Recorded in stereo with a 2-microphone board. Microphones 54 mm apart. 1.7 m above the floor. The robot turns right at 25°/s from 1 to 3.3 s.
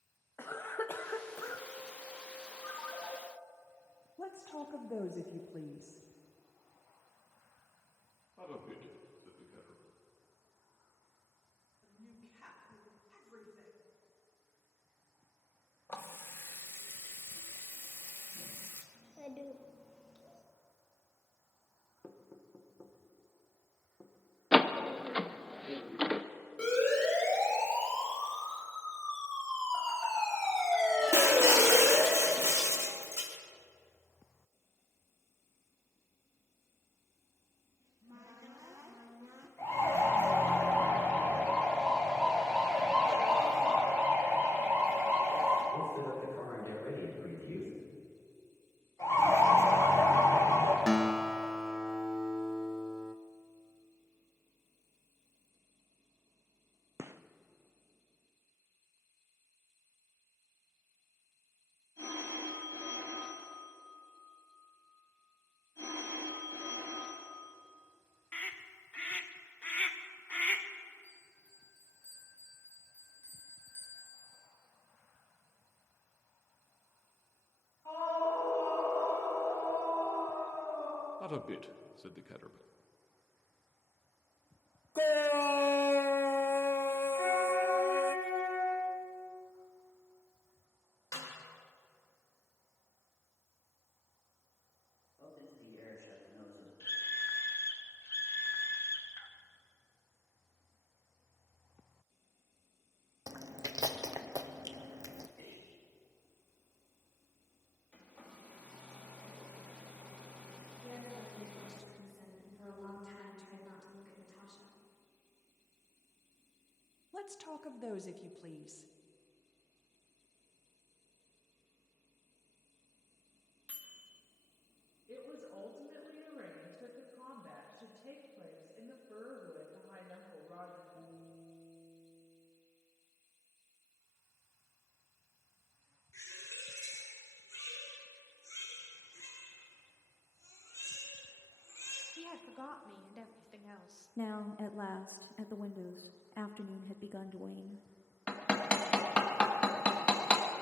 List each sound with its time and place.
0.4 s a cough: 40° left (ahead or behind), 1.0 m; by 1.6 s 55° left (ahead or behind), 1.0 m
2.6 s a ringtone: 50° left (ahead or behind), 2.5 m; by 3.2 s 65° left (ahead or behind), 2.5 m
4.2 s a woman speaking: 45° left (ahead or behind), 0.9 m
8.4 s a man speaking: 30° left (ahead or behind), 3 m
11.8 s a woman speaking: 15° right (ahead or behind), 4 m
15.9 s a running tap: 40° left (ahead or behind), 0.9 m
18.9 s a child speaking: 15° right (ahead or behind), 1.7 m
22.0 s knocking: 25° left (ahead or behind), 1.4 m
24.5 s a door slam: centre (ahead or behind), 0.6 m
26.6 s a siren: 15° left (ahead or behind), 6.5 m; by 32.1 s centre (ahead or behind), 4 m
31.1 s breaking glass: 50° right (ahead or behind), 2 m
37.8 s a cupboard door: 75° right (ahead or behind), 1.5 m
39.6 s a siren: 55° left (ahead or behind), 5 m; by 45.6 s 40° right (ahead or behind), 7 m
45.7 s a man speaking: 60° left (ahead or behind), 7 m
49.0 s a siren: 75° left (ahead or behind), 8 m; by 50.8 s 85° left, 6.5 m
50.9 s a guitar: 15° right (ahead or behind), 0.5 m
57.0 s a gunshot: 50° right (ahead or behind), 0.5 m
62.0 s a phone ringing: 60° left (ahead or behind), 7 m
68.3 s a scream: 25° left (ahead or behind), 1.2 m
71.0 s a bell: 30° left (ahead or behind), 7.5 m
77.8 s a scream: 65° left (ahead or behind), 4.5 m
81.2 s a man speaking: 5° left (ahead or behind), 0.5 m
85.0 s a shout: 45° left (ahead or behind), 0.7 m
87.2 s a flute: 25° left (ahead or behind), 4.5 m
91.1 s a snare drum: 80° left, 4.5 m
95.2 s a man speaking: 75° left (ahead or behind), 5.5 m
96.8 s a scream: 50° left (ahead or behind), 1.4 m
103.3 s chewing: 75° right (ahead or behind), 0.8 m
105.4 s whispering: 70° left (ahead or behind), 3.5 m
107.9 s a hair dryer: 25° left (ahead or behind), 2.0 m
110.8 s a woman speaking: 5° left (ahead or behind), 7 m
117.1 s a woman speaking: 5° left (ahead or behind), 0.7 m
123.7 s a microwave: 25° right (ahead or behind), 1.2 m
125.1 s a woman speaking: 40° right (ahead or behind), 2.5 m
130.9 s a guitar: 80° left, 6.5 m
136.1 s a bird: 75° left (ahead or behind), 3.5 m
142.2 s a woman speaking: 10° left (ahead or behind), 1.0 m
144.2 s a woman speaking: 40° left (ahead or behind), 0.7 m
148.3 s hammering: 20° left (ahead or behind), 1.3 m